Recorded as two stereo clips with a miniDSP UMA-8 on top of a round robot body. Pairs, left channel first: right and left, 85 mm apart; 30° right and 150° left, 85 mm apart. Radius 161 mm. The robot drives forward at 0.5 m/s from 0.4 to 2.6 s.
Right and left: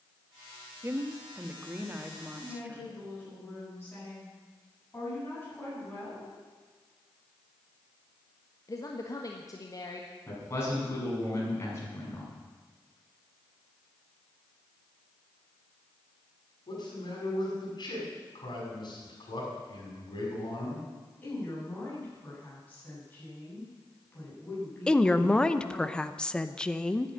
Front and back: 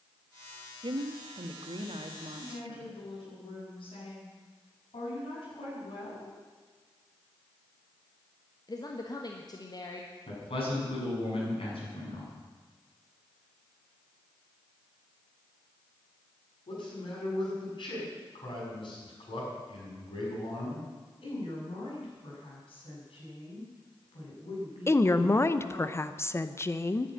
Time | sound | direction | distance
0.8 | a woman speaking | 145° left | 1.1 m
2.4 | a woman speaking | 25° right | 9 m
8.7 | a woman speaking | 55° right | 1.6 m
10.3 | a man speaking | 30° right | 7 m
16.7 | a man speaking | 55° right | 6.5 m
21.2 | a woman speaking | 20° right | 7 m
24.9 | a woman speaking | 20° right | 1.0 m